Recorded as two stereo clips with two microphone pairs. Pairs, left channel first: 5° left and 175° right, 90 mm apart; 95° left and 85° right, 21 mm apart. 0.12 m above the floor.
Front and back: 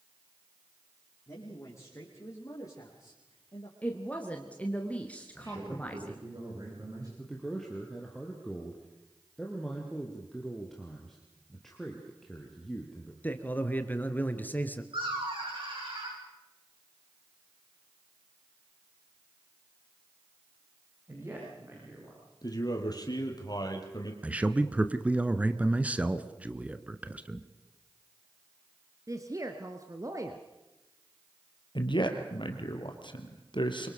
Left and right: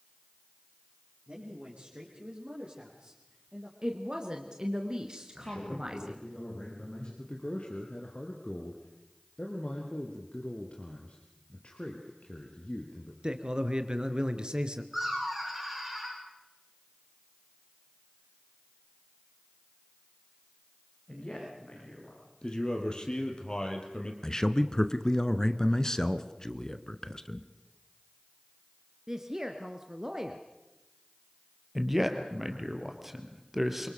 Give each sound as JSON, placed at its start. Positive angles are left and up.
{"t": 1.3, "sound": "a man speaking", "azimuth_deg": -55, "distance_m": 6.5}
{"t": 3.8, "sound": "a woman speaking", "azimuth_deg": -65, "distance_m": 2.0}
{"t": 5.3, "sound": "a man speaking", "azimuth_deg": 140, "distance_m": 9.0}
{"t": 7.2, "sound": "a man speaking", "azimuth_deg": 90, "distance_m": 3.0}
{"t": 13.2, "sound": "a man speaking", "azimuth_deg": -60, "distance_m": 1.9}
{"t": 14.9, "sound": "laughter", "azimuth_deg": -165, "distance_m": 9.0}
{"t": 21.1, "sound": "a man speaking", "azimuth_deg": 125, "distance_m": 9.5}
{"t": 22.4, "sound": "a man speaking", "azimuth_deg": 45, "distance_m": 3.5}
{"t": 24.2, "sound": "a man speaking", "azimuth_deg": 125, "distance_m": 1.3}
{"t": 29.1, "sound": "a woman speaking", "azimuth_deg": -145, "distance_m": 1.6}
{"t": 31.8, "sound": "a man speaking", "azimuth_deg": -10, "distance_m": 3.0}